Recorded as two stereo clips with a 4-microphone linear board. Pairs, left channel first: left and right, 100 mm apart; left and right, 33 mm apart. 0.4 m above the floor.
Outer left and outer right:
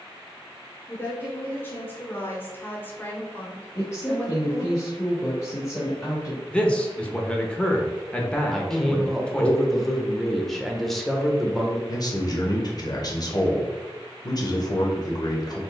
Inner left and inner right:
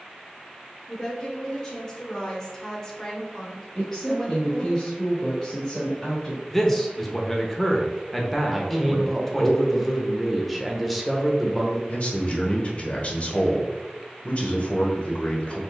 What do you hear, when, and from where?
0.9 s a woman speaking: 15° left (ahead or behind), 1.1 m
3.8 s a woman speaking: 30° left (ahead or behind), 1.3 m
6.5 s a man speaking: 10° left (ahead or behind), 0.8 m
8.5 s a man speaking: centre (ahead or behind), 0.8 m
11.9 s a man speaking: 45° left (ahead or behind), 1.1 m